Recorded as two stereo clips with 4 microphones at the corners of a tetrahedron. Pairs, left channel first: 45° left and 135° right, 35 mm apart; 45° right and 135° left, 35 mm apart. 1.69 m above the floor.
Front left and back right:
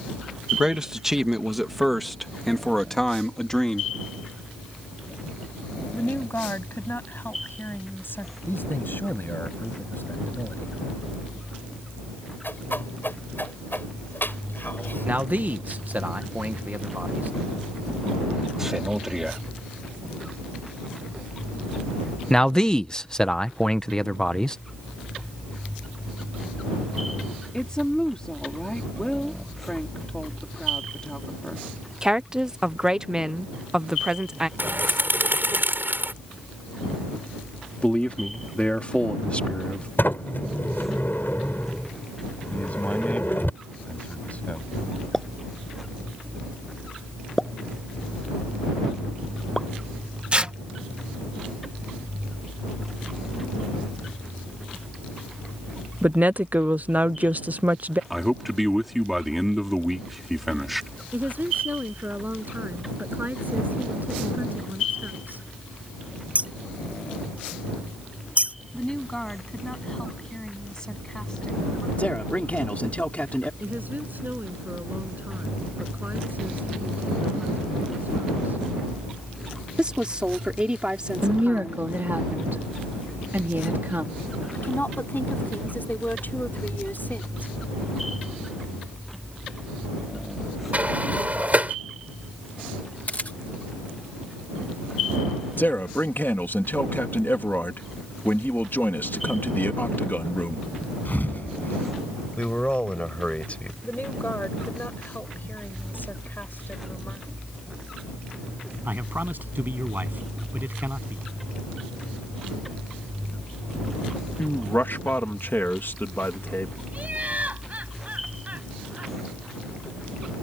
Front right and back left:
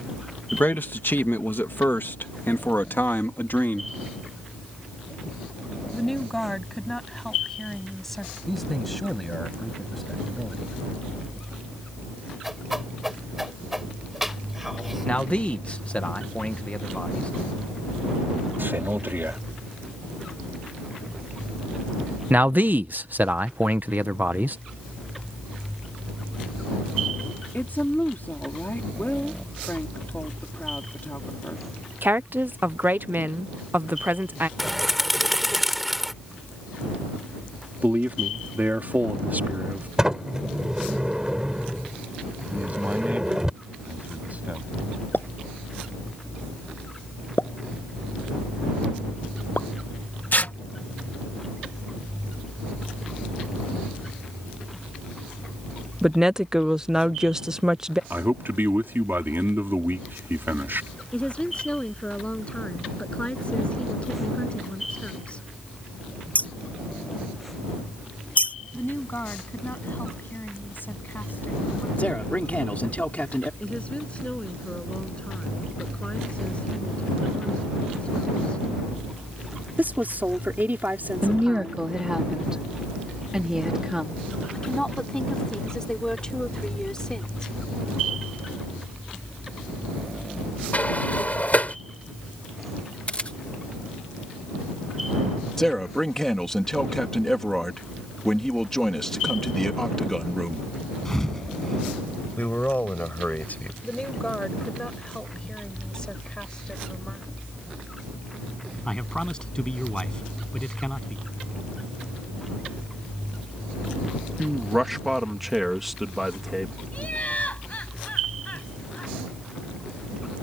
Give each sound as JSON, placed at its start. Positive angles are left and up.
{"t": 0.5, "sound": "a man speaking", "azimuth_deg": -65}
{"t": 5.9, "sound": "a woman speaking", "azimuth_deg": 40}
{"t": 8.5, "sound": "a man speaking", "azimuth_deg": 40}
{"t": 12.4, "sound": "a whoosh", "azimuth_deg": 55}
{"t": 15.1, "sound": "a man speaking", "azimuth_deg": -100}
{"t": 18.6, "sound": "a man speaking", "azimuth_deg": 150}
{"t": 22.3, "sound": "a man speaking", "azimuth_deg": 115}
{"t": 27.5, "sound": "a woman speaking", "azimuth_deg": -20}
{"t": 32.0, "sound": "a woman speaking", "azimuth_deg": 160}
{"t": 34.6, "sound": "a bird", "azimuth_deg": -135}
{"t": 37.8, "sound": "a man speaking", "azimuth_deg": 100}
{"t": 40.0, "sound": "a sliding door", "azimuth_deg": 65}
{"t": 42.5, "sound": "a man speaking", "azimuth_deg": 95}
{"t": 45.1, "sound": "a pop", "azimuth_deg": -35}
{"t": 50.3, "sound": "tearing paper", "azimuth_deg": -75}
{"t": 56.0, "sound": "a woman speaking", "azimuth_deg": -155}
{"t": 58.1, "sound": "a man speaking", "azimuth_deg": 140}
{"t": 61.1, "sound": "a woman speaking", "azimuth_deg": -100}
{"t": 66.3, "sound": "hammering", "azimuth_deg": -85}
{"t": 68.7, "sound": "a woman speaking", "azimuth_deg": -20}
{"t": 72.0, "sound": "a man speaking", "azimuth_deg": 0}
{"t": 73.6, "sound": "a woman speaking", "azimuth_deg": -100}
{"t": 79.8, "sound": "a woman speaking", "azimuth_deg": 165}
{"t": 81.2, "sound": "a woman speaking", "azimuth_deg": -155}
{"t": 84.5, "sound": "a woman speaking", "azimuth_deg": 25}
{"t": 90.7, "sound": "a sliding door", "azimuth_deg": -90}
{"t": 93.1, "sound": "a camera shutter", "azimuth_deg": 10}
{"t": 95.6, "sound": "a man speaking", "azimuth_deg": 35}
{"t": 101.0, "sound": "a thud", "azimuth_deg": 30}
{"t": 102.4, "sound": "a man speaking", "azimuth_deg": -5}
{"t": 103.8, "sound": "a woman speaking", "azimuth_deg": 20}
{"t": 108.8, "sound": "a man speaking", "azimuth_deg": -110}
{"t": 114.4, "sound": "a man speaking", "azimuth_deg": 50}
{"t": 116.9, "sound": "laughter", "azimuth_deg": -90}